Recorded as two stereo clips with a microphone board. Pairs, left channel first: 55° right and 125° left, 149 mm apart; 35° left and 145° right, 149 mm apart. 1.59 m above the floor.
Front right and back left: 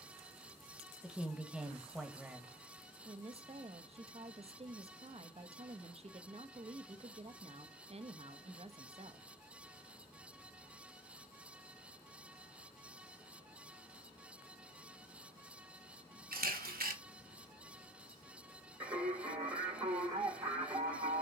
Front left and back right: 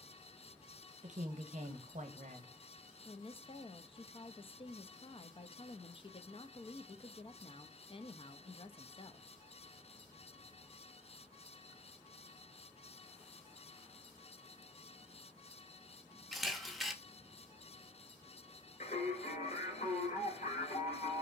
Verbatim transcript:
The king became quite red. When this failed, she tried to sting his pride by telling him she did not believe he could get up now, anyhow, and dress himself.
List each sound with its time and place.
1.0 s a woman speaking: 150° right, 0.8 m
3.0 s a woman speaking: 80° left, 0.5 m
16.3 s a camera shutter: 125° left, 0.7 m
18.8 s singing: 60° left, 2.5 m